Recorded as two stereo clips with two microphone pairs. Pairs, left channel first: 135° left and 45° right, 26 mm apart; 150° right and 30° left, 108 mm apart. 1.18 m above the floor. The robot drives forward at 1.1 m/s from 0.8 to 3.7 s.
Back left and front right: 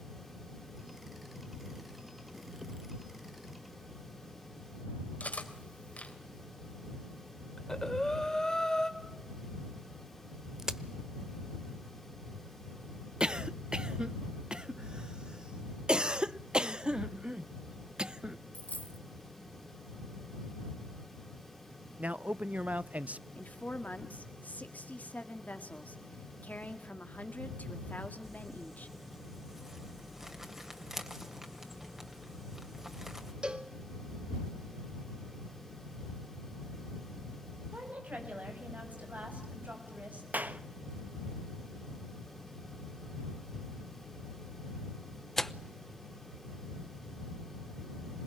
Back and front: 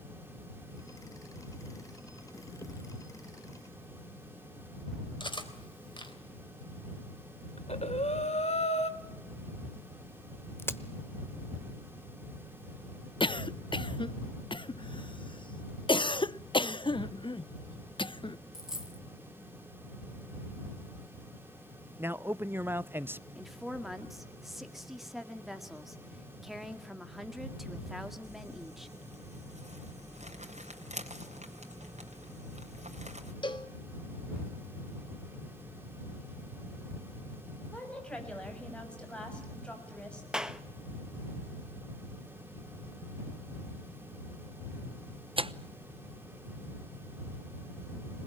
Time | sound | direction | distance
5.2 | cutlery clinking | 165° left | 3.5 m
7.6 | breathing | 160° right | 1.7 m
10.6 | a crack | 100° right | 1.0 m
13.2 | a cough | 105° right | 0.5 m
18.5 | a dropped coin | 115° left | 2.0 m
22.0 | a man speaking | 40° right | 0.7 m
23.4 | a woman speaking | 120° left | 2.0 m
28.2 | crumpling | 30° left | 3.5 m
33.4 | a cowbell | 105° right | 1.7 m
37.7 | a woman speaking | 70° right | 6.5 m
40.3 | a clap | 55° right | 1.2 m
45.4 | tearing paper | 60° left | 0.8 m